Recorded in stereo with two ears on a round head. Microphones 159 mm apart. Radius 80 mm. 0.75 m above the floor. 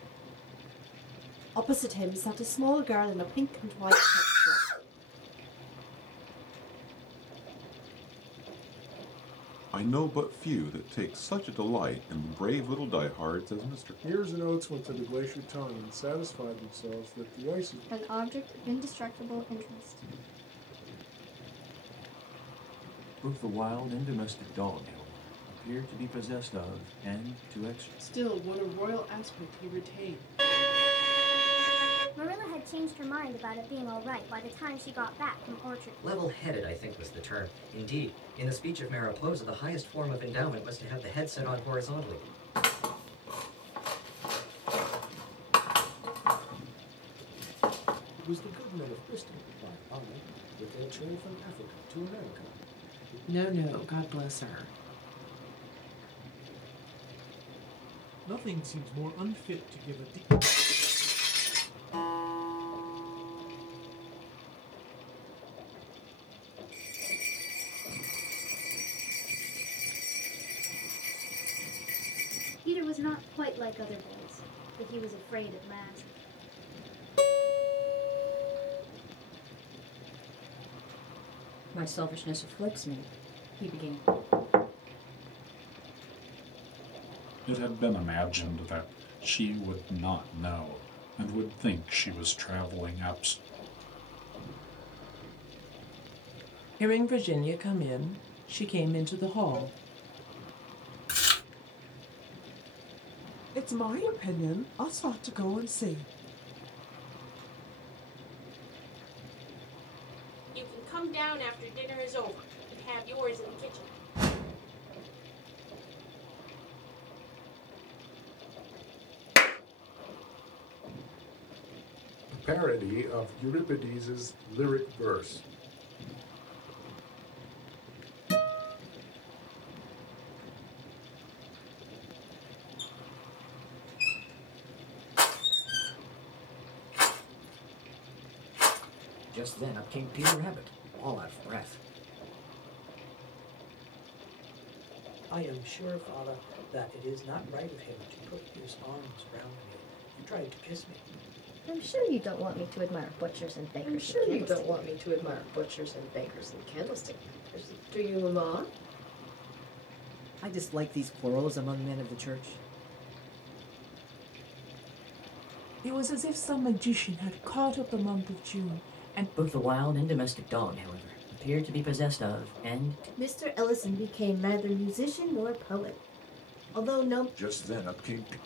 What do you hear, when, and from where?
1.6 s a woman speaking: 40° left (ahead or behind), 1.4 m
3.9 s a scream: 60° left (ahead or behind), 2 m
9.7 s a man speaking: 15° left (ahead or behind), 0.5 m
14.0 s a man speaking: 20° right (ahead or behind), 0.9 m
17.9 s a woman speaking: 15° right (ahead or behind), 0.6 m
23.2 s a man speaking: 10° left (ahead or behind), 1.1 m
28.0 s a woman speaking: 40° left (ahead or behind), 1.4 m
30.4 s a violin: centre (ahead or behind), 1.0 m
32.2 s a woman speaking: 15° right (ahead or behind), 0.7 m
36.0 s a man speaking: 70° left (ahead or behind), 3 m
42.5 s scissors: 30° left (ahead or behind), 0.9 m
48.2 s a man speaking: 70° left (ahead or behind), 1.9 m
53.3 s a woman speaking: 55° left (ahead or behind), 1.0 m
58.3 s a man speaking: 35° right (ahead or behind), 0.6 m
60.3 s breaking glass: 80° left, 1.8 m
61.9 s a guitar: 45° left (ahead or behind), 1.7 m
66.7 s a bell: 45° left (ahead or behind), 1.0 m
72.7 s a woman speaking: 65° left (ahead or behind), 2.5 m
77.2 s a guitar: 60° left (ahead or behind), 1.2 m
81.7 s a woman speaking: 30° left (ahead or behind), 1.0 m
84.1 s knocking: 35° right (ahead or behind), 0.6 m
87.5 s a man speaking: 40° left (ahead or behind), 1.1 m
93.4 s a microwave: 60° left (ahead or behind), 1.8 m
96.8 s a woman speaking: 50° left (ahead or behind), 0.7 m
99.5 s a cowbell: 30° right (ahead or behind), 1.0 m
101.1 s chewing: 60° left (ahead or behind), 2.5 m
103.5 s a woman speaking: 25° left (ahead or behind), 0.8 m
110.5 s a woman speaking: 50° left (ahead or behind), 1.5 m
114.2 s a whoosh: 20° right (ahead or behind), 1.3 m
119.4 s a clap: 60° left (ahead or behind), 0.8 m
122.3 s a man speaking: 65° left (ahead or behind), 1.9 m
128.3 s a guitar: 75° left (ahead or behind), 2.0 m
132.8 s a squeak: 55° left (ahead or behind), 1.0 m
135.2 s a rattle: 80° left, 1.6 m
139.3 s a man speaking: 30° right (ahead or behind), 0.8 m
145.3 s a man speaking: 75° left (ahead or behind), 2.5 m
151.7 s a woman speaking: 10° left (ahead or behind), 0.5 m
153.8 s a woman speaking: 60° left (ahead or behind), 2.5 m
160.4 s a man speaking: 15° right (ahead or behind), 0.5 m
165.8 s a woman speaking: 15° right (ahead or behind), 0.9 m
169.4 s a man speaking: 10° left (ahead or behind), 1.5 m
173.2 s a woman speaking: 15° left (ahead or behind), 0.9 m
177.4 s a man speaking: 20° left (ahead or behind), 0.9 m